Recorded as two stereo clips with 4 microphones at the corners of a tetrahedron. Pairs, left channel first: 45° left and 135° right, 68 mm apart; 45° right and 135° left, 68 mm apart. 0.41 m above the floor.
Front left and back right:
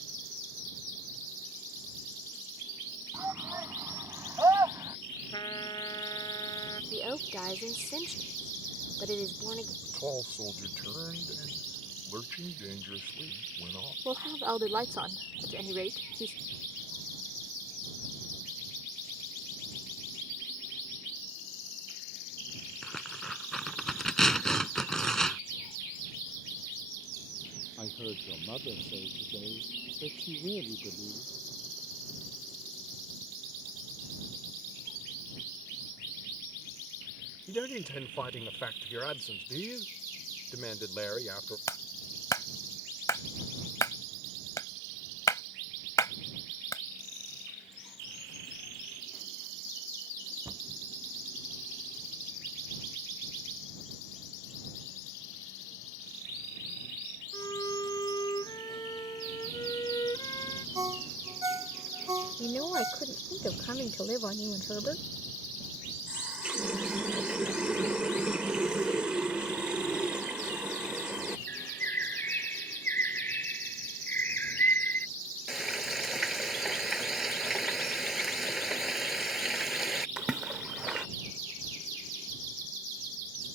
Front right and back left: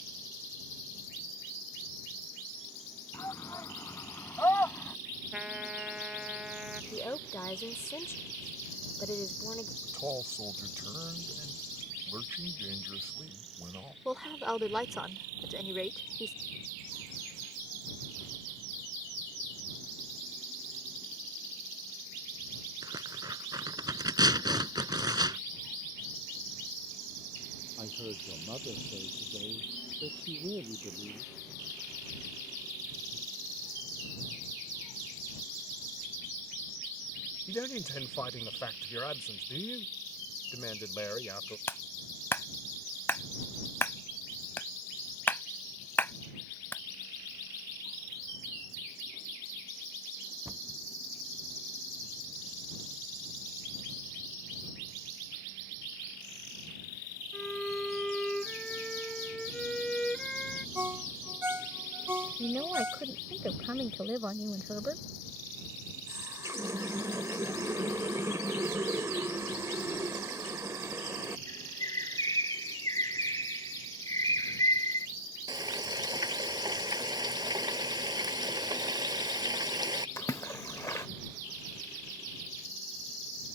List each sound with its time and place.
3.1 s a shout: 80° right; by 5.0 s 110° right
5.3 s a trumpet: 55° left
6.9 s a woman speaking: 45° right
9.8 s a man speaking: 170° left
14.1 s a woman speaking: 145° right
22.8 s tearing paper: 130° left
27.8 s a man speaking: 135° left
37.5 s a man speaking: 20° right
41.7 s a clap: 10° left
50.5 s a cupboard door: 175° right
57.3 s a violin: 35° left
60.8 s a ringtone: 165° right
62.4 s a woman speaking: 85° left
66.1 s a running tap: 155° left
71.5 s a bird: 15° right
75.5 s frying: 140° left
80.2 s a splash: 60° right